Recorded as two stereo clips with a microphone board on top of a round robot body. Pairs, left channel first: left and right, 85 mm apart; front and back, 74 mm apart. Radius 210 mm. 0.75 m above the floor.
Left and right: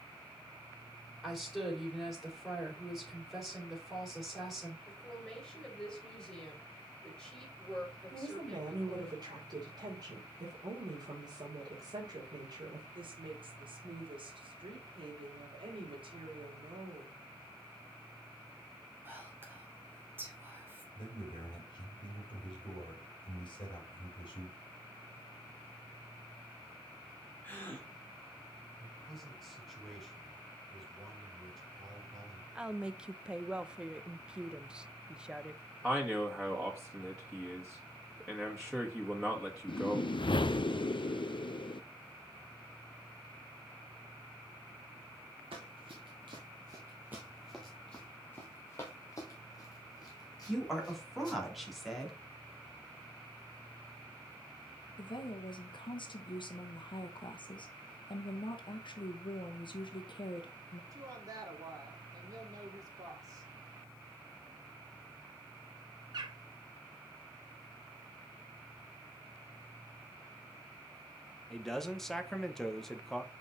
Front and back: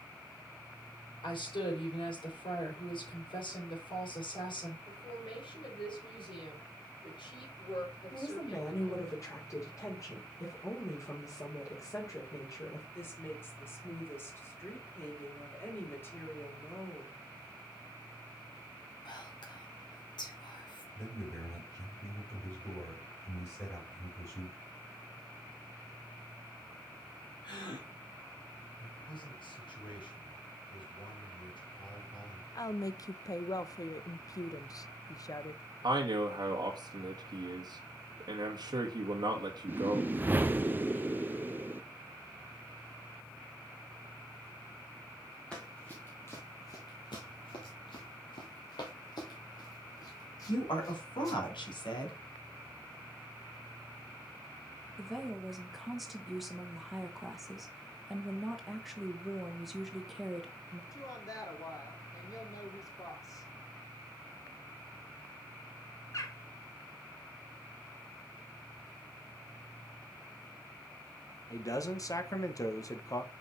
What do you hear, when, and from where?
1.2 s a woman speaking: straight ahead, 4.5 m
4.9 s a woman speaking: 10° left, 4 m
8.1 s a woman speaking: 50° right, 3 m
12.9 s a woman speaking: 60° right, 3 m
19.1 s whispering: 20° right, 3 m
20.9 s a man speaking: 55° left, 3.5 m
27.4 s a gasp: 20° left, 2.5 m
28.8 s a man speaking: 5° left, 4.5 m
32.5 s a woman speaking: 10° right, 0.7 m
35.8 s a man speaking: straight behind, 1.6 m
39.7 s a whoosh: 115° left, 0.6 m
45.5 s running footsteps: 75° right, 1.2 m; by 51.4 s 45° left, 2.5 m
50.5 s a woman speaking: straight ahead, 3 m
55.0 s a woman speaking: 90° left, 1.3 m
60.9 s a woman speaking: 40° right, 3 m
66.1 s a bird: 50° right, 1.1 m
71.5 s a man speaking: 5° left, 1.3 m